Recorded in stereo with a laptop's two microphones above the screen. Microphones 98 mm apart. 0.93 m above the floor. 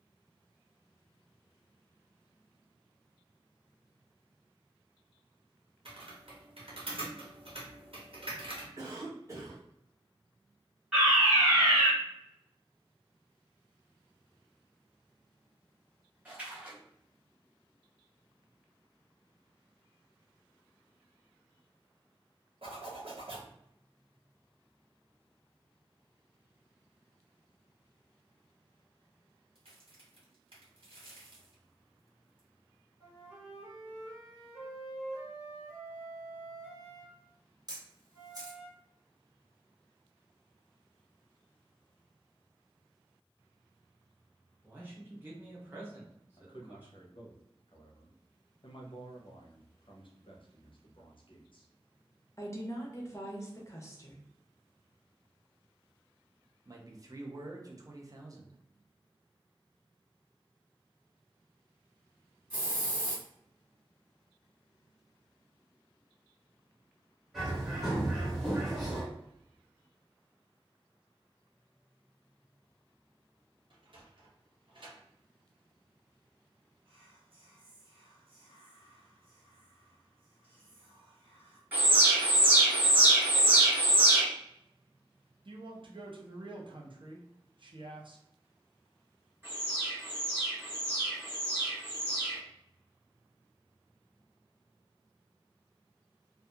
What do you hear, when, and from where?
5.8 s typing on a keyboard: 70° right (ahead or behind), 0.9 m
8.8 s a cough: 35° right (ahead or behind), 1.6 m
10.9 s a fire alarm: 5° right (ahead or behind), 1.3 m
16.2 s a splash: 15° right (ahead or behind), 1.1 m
22.6 s a zipper: 70° right (ahead or behind), 0.9 m
29.6 s a crack: 70° right (ahead or behind), 1.5 m
33.0 s a flute: 20° right (ahead or behind), 1.7 m
37.7 s a camera shutter: 40° right (ahead or behind), 1.1 m
44.6 s a man speaking: 20° right (ahead or behind), 0.9 m
46.4 s a man speaking: 60° left (ahead or behind), 0.7 m
52.4 s a woman speaking: 30° left (ahead or behind), 0.7 m
56.6 s a man speaking: 35° right (ahead or behind), 0.7 m
62.5 s a hiss: 20° right (ahead or behind), 1.9 m
67.3 s a bird: 5° right (ahead or behind), 1.4 m
73.7 s a sliding door: 55° right (ahead or behind), 0.9 m
76.8 s whispering: 65° right (ahead or behind), 1.1 m
81.7 s an alarm: 15° right (ahead or behind), 0.9 m
85.5 s a man speaking: 55° right (ahead or behind), 0.7 m
89.4 s an alarm: 20° right (ahead or behind), 1.2 m